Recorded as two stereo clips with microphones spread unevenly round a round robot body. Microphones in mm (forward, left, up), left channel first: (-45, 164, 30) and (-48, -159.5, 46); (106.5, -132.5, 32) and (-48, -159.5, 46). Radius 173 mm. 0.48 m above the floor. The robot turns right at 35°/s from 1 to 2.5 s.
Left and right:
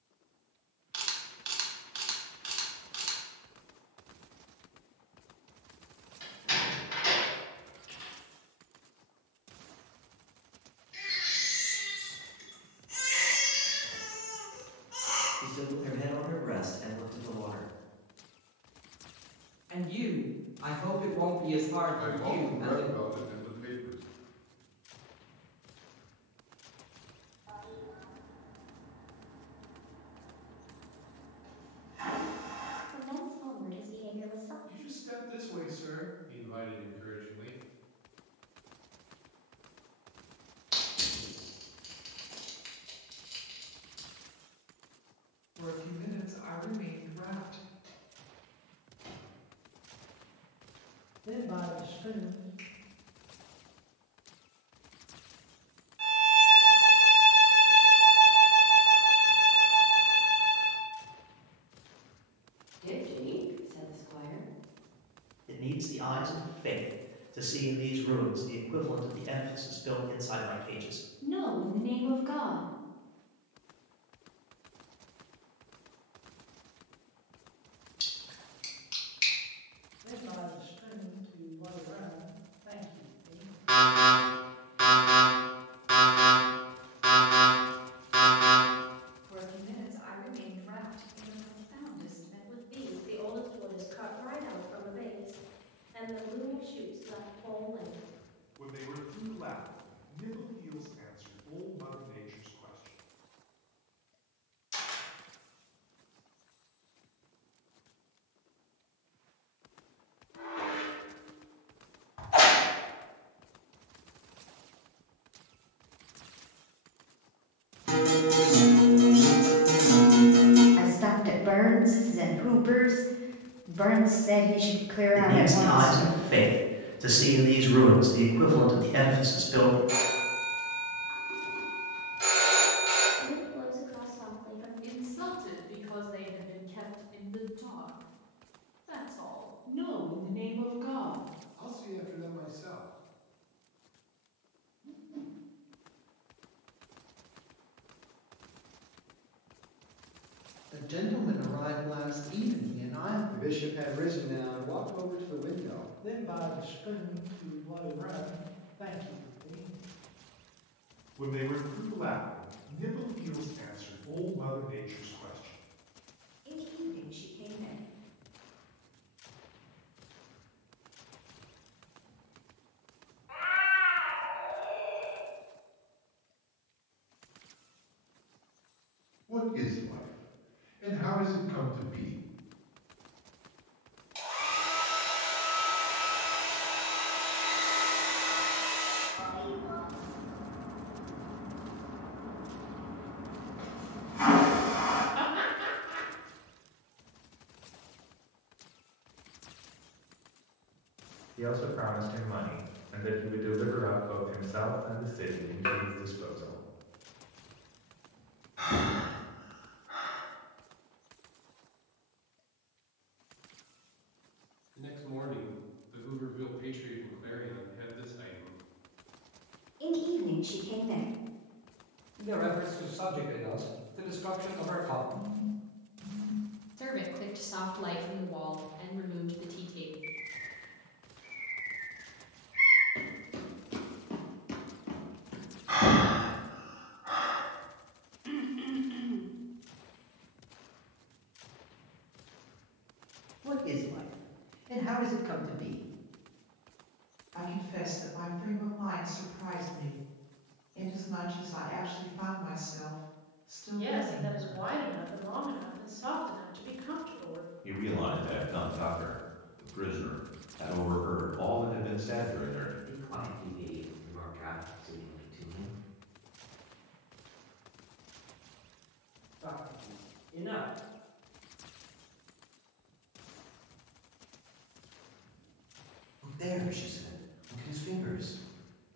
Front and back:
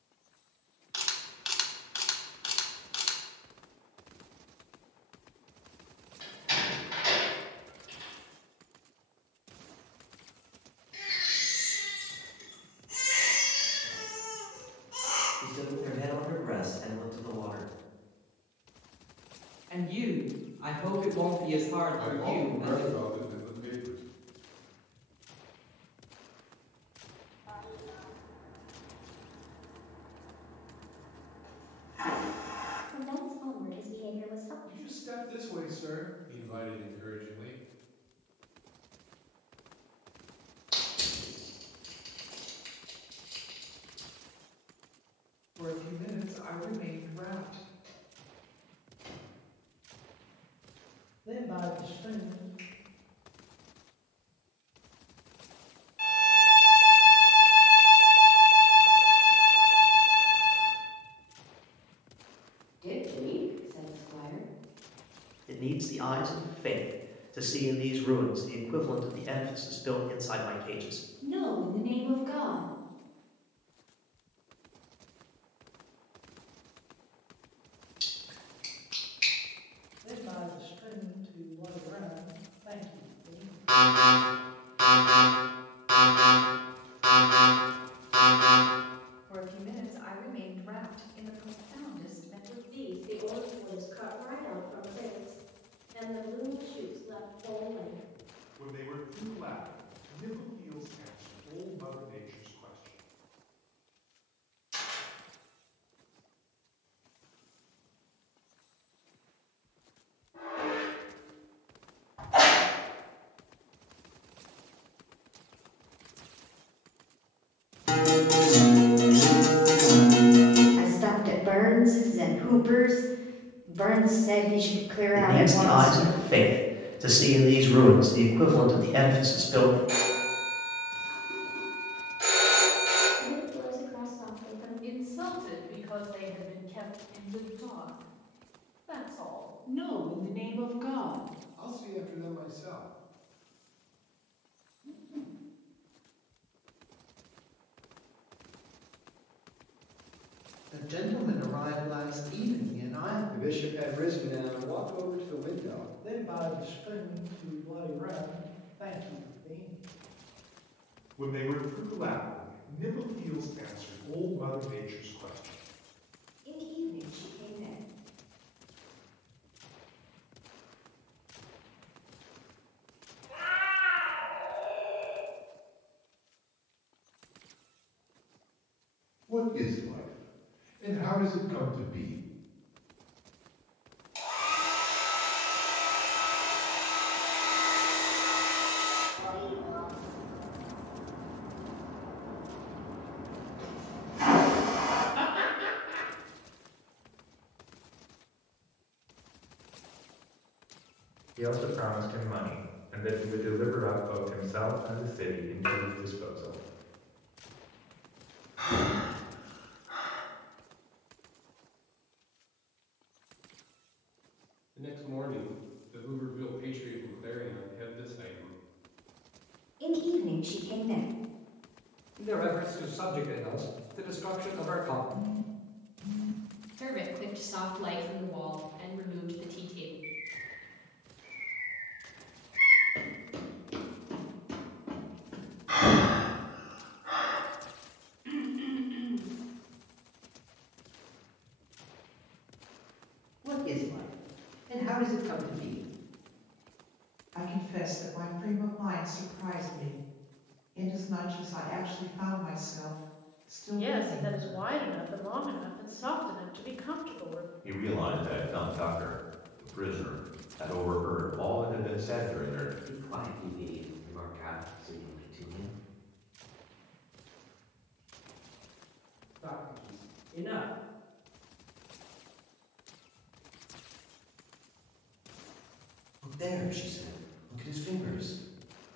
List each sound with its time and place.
0.9 s a camera shutter: 100° right, 0.6 m; by 3.2 s 50° right, 0.6 m
6.2 s a door slam: 170° left, 1.9 m
10.9 s a baby crying: 40° left, 1.3 m
15.4 s a man speaking: 65° left, 0.9 m
19.7 s a woman speaking: 155° right, 1.9 m
22.0 s a man speaking: 135° right, 1.5 m
27.5 s a toilet flushing: 65° right, 0.7 m
32.9 s a woman speaking: 10° right, 0.7 m
34.7 s a man speaking: 120° right, 1.0 m
40.7 s crushing: 175° left, 1.0 m
45.6 s a woman speaking: 70° left, 1.1 m
47.8 s a microwave: 170° right, 1.4 m
51.2 s a man speaking: 175° right, 1.4 m
52.6 s a finger snap: 170° right, 1.8 m
56.0 s a violin: 35° right, 0.7 m
62.8 s a woman speaking: 55° left, 1.5 m
65.5 s a man speaking: 50° right, 0.8 m
71.2 s a woman speaking: 170° left, 0.9 m
78.0 s a splash: 95° left, 1.0 m
80.0 s a man speaking: 125° right, 1.1 m
83.7 s an alarm: 140° right, 1.2 m
89.3 s a woman speaking: 60° right, 0.9 m
92.5 s a woman speaking: 175° left, 2.0 m
98.6 s a man speaking: 175° left, 0.8 m
104.7 s a camera shutter: 140° left, 0.9 m
110.3 s dishes clattering: 55° left, 0.9 m
112.2 s a crack: 125° left, 0.7 m
117.9 s a guitar: 30° right, 0.6 m
120.8 s a woman speaking: 175° right, 0.7 m
125.2 s a man speaking: 115° right, 1.0 m
129.9 s a phone ringing: 150° right, 1.5 m
133.2 s a woman speaking: 15° left, 1.4 m
134.8 s a woman speaking: 105° left, 1.0 m
139.7 s a woman speaking: 65° right, 0.7 m
141.6 s a man speaking: 150° right, 1.7 m
144.8 s a whoosh: 155° right, 0.7 m
150.7 s a woman speaking: 165° right, 1.3 m
153.3 s a man speaking: 165° right, 1.8 m
156.0 s a man speaking: 160° left, 1.7 m
161.2 s a man speaking: 155° right, 2.0 m
166.4 s a woman speaking: 140° right, 1.9 m
173.3 s a cat meowing: 125° left, 0.8 m
179.3 s a man speaking: 50° left, 1.5 m
184.2 s a hair dryer: 5° right, 1.6 m
189.2 s a toilet flushing: 175° left, 0.5 m
195.2 s laughter: 145° right, 2.0 m
201.4 s a man speaking: 155° right, 1.0 m
205.7 s dishes clattering: 35° left, 0.5 m
208.6 s breathing: 30° left, 1.0 m
214.8 s a man speaking: 160° left, 1.6 m
219.8 s a woman speaking: 165° left, 1.2 m
222.2 s a man speaking: 35° right, 0.7 m
225.1 s a phone buzzing: 70° left, 1.3 m
226.8 s a woman speaking: 160° left, 0.9 m
230.0 s a bird: 150° right, 1.5 m
232.9 s footsteps: 140° right, 1.0 m; by 235.4 s 100° left, 0.8 m
235.7 s breathing: 175° right, 1.5 m
238.2 s throat clearing: straight behind, 0.5 m
243.4 s a man speaking: 160° right, 0.9 m
247.3 s a woman speaking: 155° left, 1.4 m
253.7 s a woman speaking: 55° right, 0.8 m
257.6 s a man speaking: 70° left, 0.7 m
262.9 s a man speaking: 170° left, 1.5 m
269.4 s a man speaking: 165° left, 1.7 m
276.2 s a man speaking: 140° right, 1.1 m